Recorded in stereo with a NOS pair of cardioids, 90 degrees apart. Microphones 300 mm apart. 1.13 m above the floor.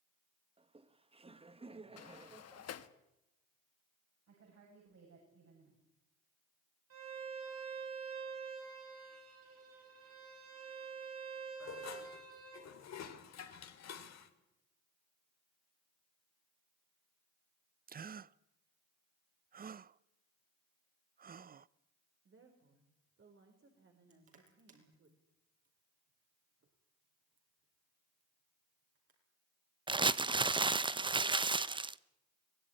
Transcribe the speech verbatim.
I could hardly believe it even then. Therefore, the lights of heaven as proclaimed would.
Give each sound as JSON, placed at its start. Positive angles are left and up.
{"t": 0.6, "sound": "laughter", "azimuth_deg": -20, "distance_m": 1.6}
{"t": 2.0, "sound": "a sliding door", "azimuth_deg": 55, "distance_m": 1.5}
{"t": 4.3, "sound": "a woman speaking", "azimuth_deg": -60, "distance_m": 9.0}
{"t": 6.9, "sound": "a violin", "azimuth_deg": -50, "distance_m": 7.0}
{"t": 11.6, "sound": "dishes clattering", "azimuth_deg": 60, "distance_m": 3.0}
{"t": 17.9, "sound": "a gasp", "azimuth_deg": -30, "distance_m": 0.6}
{"t": 22.2, "sound": "a woman speaking", "azimuth_deg": -40, "distance_m": 4.5}
{"t": 24.1, "sound": "crushing", "azimuth_deg": -50, "distance_m": 6.5}
{"t": 29.9, "sound": "crumpling", "azimuth_deg": -15, "distance_m": 0.8}